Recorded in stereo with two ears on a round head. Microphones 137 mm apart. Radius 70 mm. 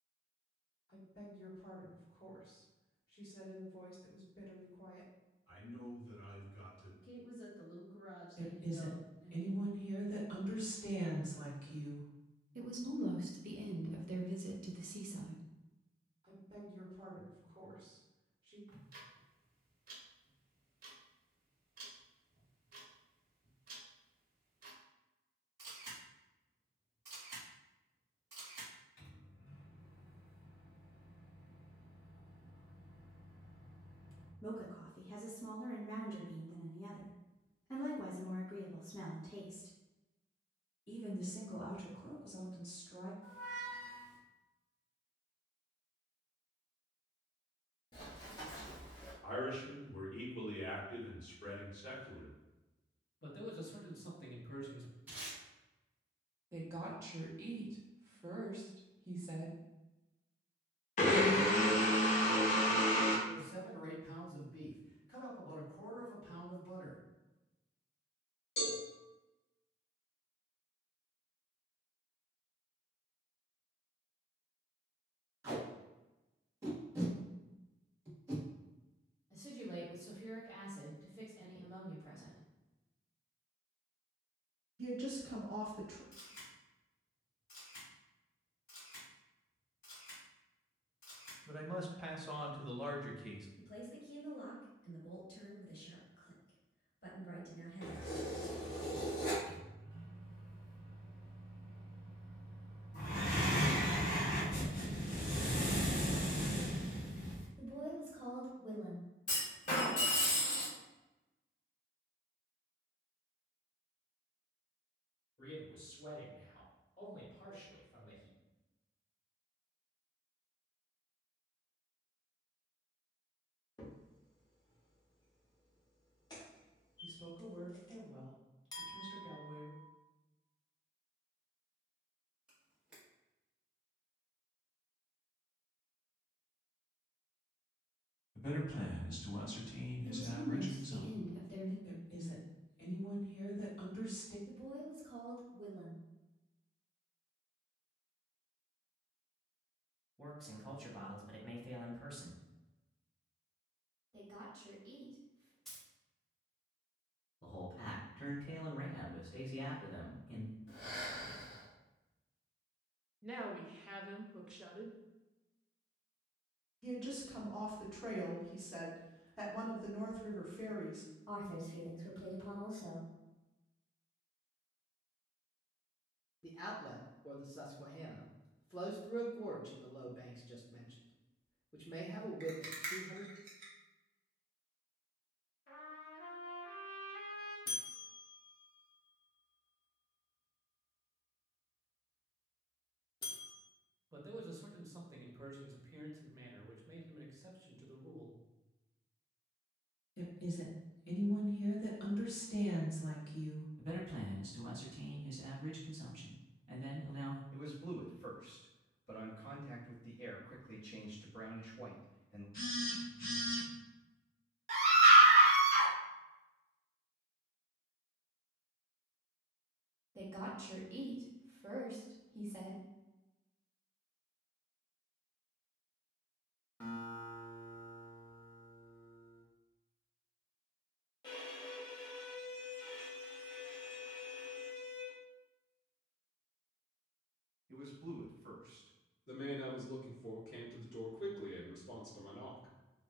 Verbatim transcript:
"I beg your pardon, of course," she said in a voice that was bitterly quiet. I know that I've got to. Kate was at the little garage There letting isn't go, and anyone here that understands like you. It was almost the end of their visit to the seaside. "I beg your pardon, of course," she Mocha coffee has a smaller and rounder bean than any other, and likewise a more agreeable smell and taste. Even the single outer chromosome can strike. Irishmen were equally active in spreading secularism. But there was a certain something in Persians. They got your eat first, he said. Seven or eight pounds of beef. Cut up about a quarter of a pound of butter. Acidulate with sulfuric acid to fix any ammonia present. He had just come off the tr- But I must pass on to the larger case. He placed the key in the lock, and the bolt turned with a sharp click. Button Bright did not hesitate. The boy was called Willem. Brian was sweating now, only partially from the heat. He spoke a word of farewell, which Mister Galloway A better plan is to ascertain his average zone. The end of their vi- There isn't anyone here that understands. The boy was called Willem. Works in culture bottles, but it may fail in person. They got your eat. The whole pack turned tail and ran, with Stacy after them. In Now we have him, Hook shouted. He had just come off the trail, he said, at one of the North River ferries. Arthur's feelings were played upon also. The outlet, or the Susquehanna, flows through a gorge in the low banks just mentioned, which may have a width of two hundred. But there was a certain something in Pershing's appearance and manner which made him an exception to the rule. There isn't anyone here that understands like you. The better plan is to ascertain his average consumption, and then allow him. It was blue at first, but on contact with the air quickly changed to brownish white, and They got your eat first, he said. It was blue at first. The man I was looking for came to the door quickly in response to my knock.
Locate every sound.
0.9 s a woman speaking: 70° left (ahead or behind), 1.6 m
5.5 s a man speaking: 75° left (ahead or behind), 1.8 m
7.0 s a woman speaking: 70° left (ahead or behind), 0.9 m
8.4 s a woman speaking: 50° left (ahead or behind), 1.4 m
12.6 s a woman speaking: 60° right (ahead or behind), 0.6 m
16.2 s a woman speaking: 30° right (ahead or behind), 1.1 m
18.7 s ticking: 60° right (ahead or behind), 0.9 m
25.6 s a camera shutter: 20° right (ahead or behind), 1.3 m
29.0 s a microwave: 65° left (ahead or behind), 0.9 m
34.4 s a woman speaking: 20° left (ahead or behind), 0.7 m
40.9 s a woman speaking: 80° left, 2.0 m
43.2 s a squeak: 65° left (ahead or behind), 2.0 m
47.9 s running footsteps: 30° left (ahead or behind), 1.2 m; by 49.1 s 10° left (ahead or behind), 1.0 m
49.2 s a man speaking: 55° left (ahead or behind), 1.2 m
53.2 s a man speaking: 70° left (ahead or behind), 0.9 m
55.1 s tape being pulled: 10° right (ahead or behind), 0.9 m
56.5 s a woman speaking: 20° right (ahead or behind), 0.8 m
61.0 s a blender: 50° left (ahead or behind), 0.5 m
63.3 s a man speaking: 60° left (ahead or behind), 1.8 m
68.6 s a cowbell: 70° left (ahead or behind), 1.2 m
75.4 s tape being pulled: 20° right (ahead or behind), 1.1 m
79.3 s a woman speaking: 20° left (ahead or behind), 1.1 m
84.8 s a woman speaking: 70° right (ahead or behind), 0.7 m
86.1 s a camera shutter: 65° left (ahead or behind), 1.8 m
91.5 s a man speaking: centre (ahead or behind), 0.6 m
93.6 s a woman speaking: 60° left (ahead or behind), 1.5 m
97.8 s keys jangling: 75° left (ahead or behind), 0.8 m
99.5 s a microwave: 65° left (ahead or behind), 1.6 m
102.9 s breathing: 55° left (ahead or behind), 0.7 m
107.6 s a woman speaking: 10° right (ahead or behind), 1.4 m
109.3 s a clunk: 55° left (ahead or behind), 1.4 m
115.4 s a man speaking: 50° left (ahead or behind), 1.6 m
123.8 s a crack: 25° left (ahead or behind), 0.7 m
127.0 s a woman speaking: 5° right (ahead or behind), 1.7 m
128.7 s a clink: 25° left (ahead or behind), 0.7 m
132.5 s a camera shutter: 5° right (ahead or behind), 0.9 m
138.3 s a man speaking: 60° left (ahead or behind), 1.6 m
140.0 s a woman speaking: 70° left (ahead or behind), 2.0 m
141.8 s a woman speaking: 70° left (ahead or behind), 2.0 m
144.5 s a woman speaking: 35° right (ahead or behind), 0.6 m
150.2 s a man speaking: centre (ahead or behind), 0.8 m
154.1 s a woman speaking: 25° right (ahead or behind), 1.2 m
155.7 s a dropped coin: centre (ahead or behind), 0.7 m
157.4 s a man speaking: 40° left (ahead or behind), 0.9 m
160.7 s breathing: 75° left (ahead or behind), 1.9 m
163.2 s a woman speaking: 5° right (ahead or behind), 0.5 m
166.8 s a woman speaking: centre (ahead or behind), 1.2 m
171.3 s a woman speaking: 25° left (ahead or behind), 1.1 m
176.4 s a man speaking: 20° left (ahead or behind), 0.5 m
182.4 s a rattle: 55° right (ahead or behind), 0.7 m
185.7 s a trumpet: 65° left (ahead or behind), 1.2 m
187.7 s a bell: 30° left (ahead or behind), 0.7 m
194.1 s a man speaking: 20° right (ahead or behind), 0.6 m
200.2 s a woman speaking: 75° left (ahead or behind), 0.9 m
203.8 s a man speaking: 40° right (ahead or behind), 1.1 m
207.5 s a man speaking: 65° left (ahead or behind), 1.2 m
212.5 s a phone buzzing: 60° left (ahead or behind), 1.7 m
214.7 s a scream: 45° right (ahead or behind), 0.8 m
220.2 s a woman speaking: 15° right (ahead or behind), 0.8 m
226.8 s a guitar: 10° left (ahead or behind), 0.6 m
231.2 s a violin: 30° left (ahead or behind), 0.8 m
237.7 s a man speaking: 70° right (ahead or behind), 0.8 m
239.3 s a man speaking: 75° left (ahead or behind), 1.5 m